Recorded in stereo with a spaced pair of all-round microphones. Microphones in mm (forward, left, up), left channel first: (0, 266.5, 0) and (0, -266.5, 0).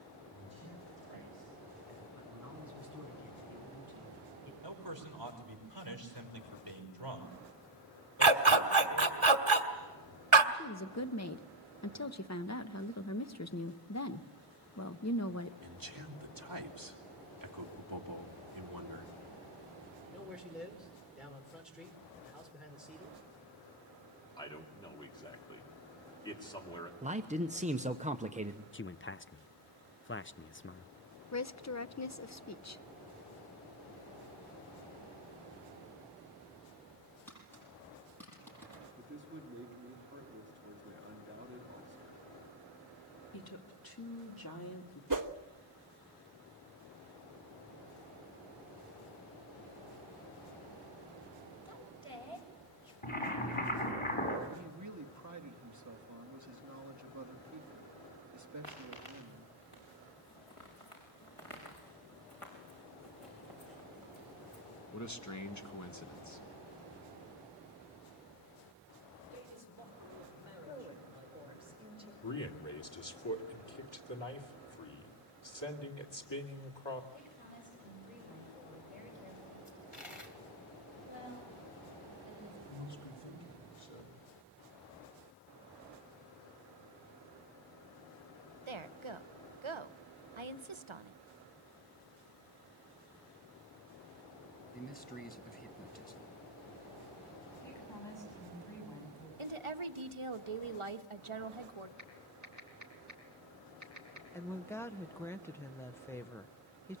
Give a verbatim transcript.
No person ought to be punished simply for being drunk. She was a good maid, until she found out how little her mistress knew. Then, well, you know what it... Enchant the types, echoed Popo in wonder. You know where she lives? Down on Front Street, in the house behind the cedars? I don't know exactly. It's somewhere... Life didn't seem so complicated. She went past me, flashed me a smile. Brisk directness of speech. But this would make me heartless towards my undoubted master. He took two giant... What a strange coincidence. Brian raised his foot and kicked the knife free, sending it spinning across. There, go, go. I insist on it. The mysteries of hypnotism. Into every detail of daily life at General Headquarters. And when God had granted him that favor, he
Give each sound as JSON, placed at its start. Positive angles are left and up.
{"t": 0.3, "sound": "a man speaking", "side_deg": 55, "distance_m": 6.5}
{"t": 2.1, "sound": "a man speaking", "side_deg": 35, "distance_m": 9.0}
{"t": 4.6, "sound": "a man speaking", "side_deg": -45, "distance_m": 4.5}
{"t": 8.2, "sound": "a dog barking", "side_deg": -65, "distance_m": 1.6}
{"t": 10.5, "sound": "a woman speaking", "side_deg": 30, "distance_m": 0.9}
{"t": 15.6, "sound": "a man speaking", "side_deg": -40, "distance_m": 2.5}
{"t": 20.0, "sound": "a man speaking", "side_deg": 0, "distance_m": 5.0}
{"t": 24.4, "sound": "a man speaking", "side_deg": 10, "distance_m": 3.0}
{"t": 27.0, "sound": "a man speaking", "side_deg": -15, "distance_m": 0.8}
{"t": 28.7, "sound": "a man speaking", "side_deg": 25, "distance_m": 0.5}
{"t": 31.3, "sound": "a woman speaking", "side_deg": 35, "distance_m": 0.6}
{"t": 37.3, "sound": "tapping", "side_deg": 5, "distance_m": 9.0}
{"t": 39.0, "sound": "a man speaking", "side_deg": -20, "distance_m": 2.0}
{"t": 43.3, "sound": "a woman speaking", "side_deg": 40, "distance_m": 2.0}
{"t": 45.1, "sound": "a whoosh", "side_deg": -35, "distance_m": 1.2}
{"t": 51.6, "sound": "a woman speaking", "side_deg": 80, "distance_m": 6.5}
{"t": 53.0, "sound": "boiling", "side_deg": 70, "distance_m": 6.0}
{"t": 54.5, "sound": "a man speaking", "side_deg": -35, "distance_m": 1.6}
{"t": 58.6, "sound": "footsteps", "side_deg": 80, "distance_m": 8.0}
{"t": 64.9, "sound": "a man speaking", "side_deg": 35, "distance_m": 1.7}
{"t": 69.3, "sound": "a man speaking", "side_deg": 80, "distance_m": 5.0}
{"t": 70.7, "sound": "a woman speaking", "side_deg": -10, "distance_m": 5.5}
{"t": 72.2, "sound": "a man speaking", "side_deg": 55, "distance_m": 2.5}
{"t": 77.1, "sound": "a woman speaking", "side_deg": 75, "distance_m": 6.0}
{"t": 79.7, "sound": "a dropped coin", "side_deg": 70, "distance_m": 2.0}
{"t": 81.1, "sound": "a woman speaking", "side_deg": 55, "distance_m": 6.0}
{"t": 82.7, "sound": "a man speaking", "side_deg": 80, "distance_m": 3.0}
{"t": 88.7, "sound": "a woman speaking", "side_deg": -65, "distance_m": 0.8}
{"t": 94.7, "sound": "a man speaking", "side_deg": 15, "distance_m": 1.4}
{"t": 97.6, "sound": "a woman speaking", "side_deg": 55, "distance_m": 8.0}
{"t": 99.4, "sound": "a woman speaking", "side_deg": -70, "distance_m": 1.2}
{"t": 102.0, "sound": "typing on a keyboard", "side_deg": -35, "distance_m": 4.5}
{"t": 104.3, "sound": "a woman speaking", "side_deg": 5, "distance_m": 0.7}